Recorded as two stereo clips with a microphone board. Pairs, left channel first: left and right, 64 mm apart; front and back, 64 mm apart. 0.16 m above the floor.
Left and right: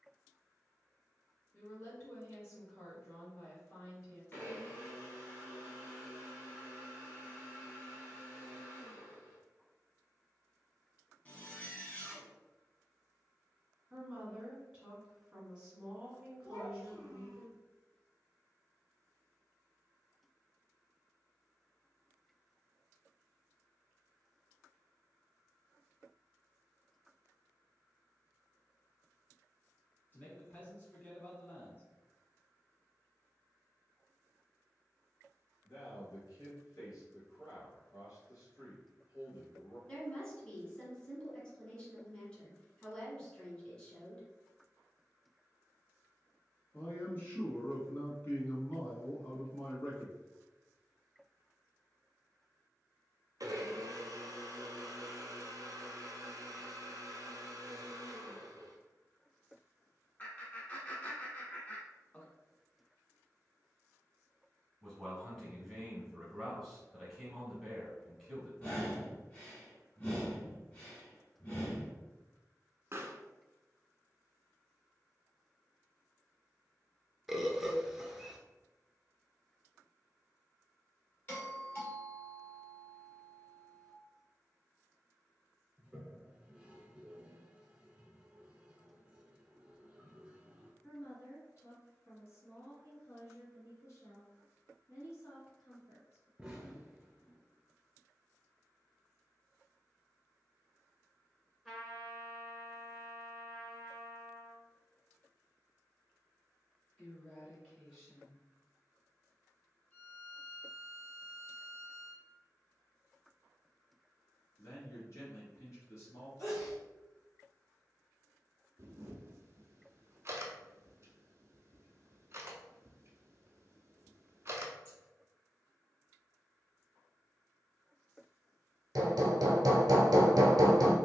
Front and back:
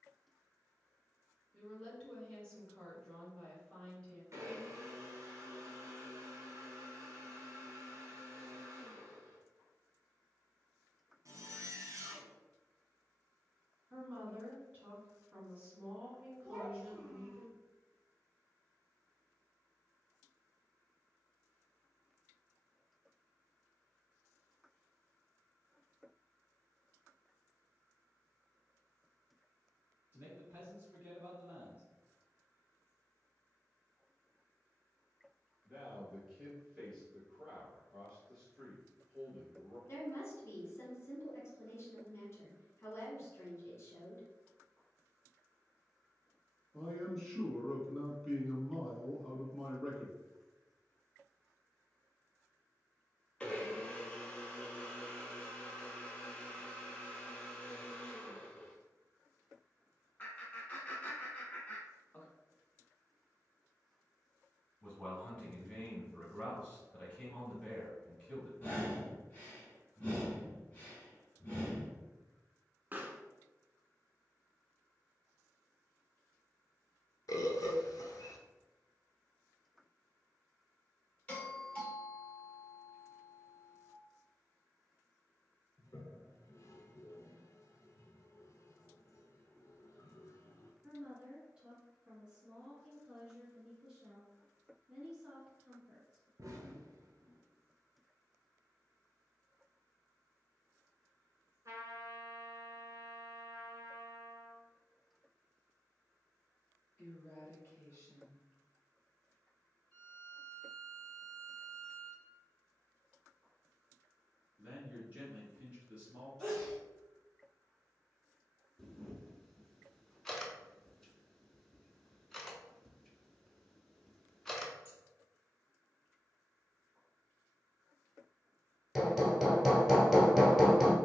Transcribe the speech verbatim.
We were led to a handsome cart drawn by a fine tan Her mother took from a small enclosure beneath her to make the peasants forget about the land. Now the kid faced the crowd across the street, holding the rope. There must be some simple explanation of the matter, however strange it showed. I am sure of not being a mile out of my record. Was while hunting in vain for a grouse that I came on the bear and killed it. Her mother took from a small enclosure beneath the shelf many soft comforts. Eradication. Lanyard gently pinched the small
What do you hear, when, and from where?
1.5 s a woman speaking: 65° left, 1.8 m
4.3 s a blender: 145° left, 1.3 m
11.2 s a zipper: 155° left, 0.8 m
13.9 s a woman speaking: 145° right, 1.5 m
16.4 s a child speaking: 100° left, 2.0 m
30.1 s a man speaking: 135° left, 1.4 m
35.6 s a man speaking: 100° left, 1.9 m
39.9 s a woman speaking: 30° left, 1.7 m
46.7 s a man speaking: 85° left, 1.3 m
53.4 s a blender: 75° right, 0.7 m
60.2 s laughter: 45° left, 1.2 m
64.8 s a man speaking: 5° left, 1.5 m
68.6 s breathing: 45° left, 1.5 m
72.9 s a pop: 125° right, 0.5 m
77.3 s a bird: 5° right, 0.5 m
81.3 s a doorbell: 55° left, 1.8 m
85.8 s a toilet flushing: 20° right, 0.6 m
90.8 s a woman speaking: 105° left, 1.8 m
96.4 s an explosion: 165° right, 0.8 m
101.7 s a trumpet: 175° left, 1.2 m
107.0 s a woman speaking: 35° left, 1.3 m
109.9 s a violin: 60° left, 1.4 m
114.6 s a man speaking: 115° left, 1.8 m
116.4 s a sneeze: 80° left, 1.8 m
118.8 s a camera shutter: 80° right, 0.6 m
124.8 s scissors: 50° left, 1.8 m
128.9 s hammering: 90° right, 0.7 m